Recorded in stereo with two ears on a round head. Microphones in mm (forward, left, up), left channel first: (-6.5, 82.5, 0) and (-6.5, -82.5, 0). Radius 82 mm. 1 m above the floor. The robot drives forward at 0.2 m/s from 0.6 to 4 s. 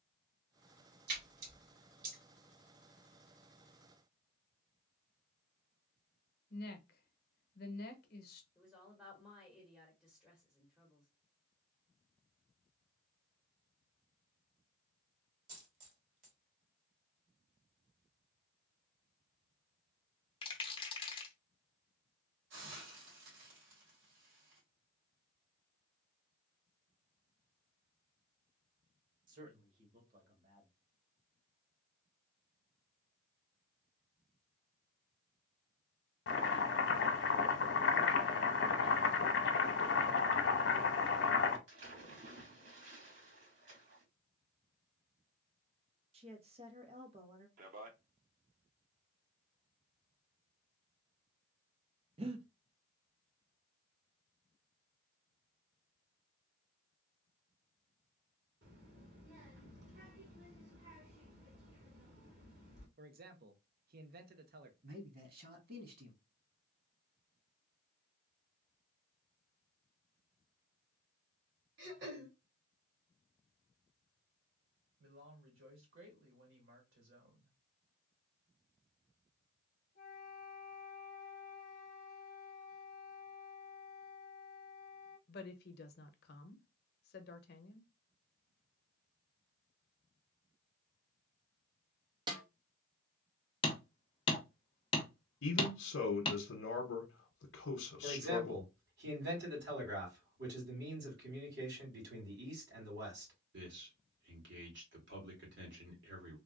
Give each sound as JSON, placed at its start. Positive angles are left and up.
{"t": 1.1, "sound": "a splash", "side_deg": -60, "distance_m": 1.1}
{"t": 6.5, "sound": "a woman speaking", "side_deg": 55, "distance_m": 0.9}
{"t": 8.6, "sound": "a woman speaking", "side_deg": 0, "distance_m": 1.3}
{"t": 15.5, "sound": "a dropped coin", "side_deg": -50, "distance_m": 1.5}
{"t": 20.4, "sound": "a rattle", "side_deg": 30, "distance_m": 0.8}
{"t": 22.5, "sound": "a hiss", "side_deg": -75, "distance_m": 2.0}
{"t": 29.3, "sound": "a man speaking", "side_deg": -45, "distance_m": 1.2}
{"t": 36.3, "sound": "chopping", "side_deg": 65, "distance_m": 0.8}
{"t": 41.7, "sound": "a splash", "side_deg": -70, "distance_m": 2.5}
{"t": 46.1, "sound": "a woman speaking", "side_deg": -35, "distance_m": 0.9}
{"t": 47.6, "sound": "a man speaking", "side_deg": -45, "distance_m": 0.5}
{"t": 52.2, "sound": "breathing", "side_deg": -30, "distance_m": 0.5}
{"t": 58.6, "sound": "a child speaking", "side_deg": -60, "distance_m": 2.0}
{"t": 63.0, "sound": "a man speaking", "side_deg": -55, "distance_m": 0.6}
{"t": 64.8, "sound": "a man speaking", "side_deg": -50, "distance_m": 1.2}
{"t": 71.8, "sound": "throat clearing", "side_deg": -70, "distance_m": 2.0}
{"t": 75.0, "sound": "a man speaking", "side_deg": -75, "distance_m": 2.0}
{"t": 80.0, "sound": "a flute", "side_deg": 50, "distance_m": 0.9}
{"t": 85.3, "sound": "a woman speaking", "side_deg": 60, "distance_m": 0.7}
{"t": 92.3, "sound": "a snare drum", "side_deg": -25, "distance_m": 0.9}
{"t": 93.6, "sound": "hammering", "side_deg": 30, "distance_m": 0.9}
{"t": 95.4, "sound": "a man speaking", "side_deg": 60, "distance_m": 0.7}
{"t": 98.0, "sound": "a man speaking", "side_deg": -65, "distance_m": 2.5}
{"t": 103.5, "sound": "a man speaking", "side_deg": -70, "distance_m": 2.0}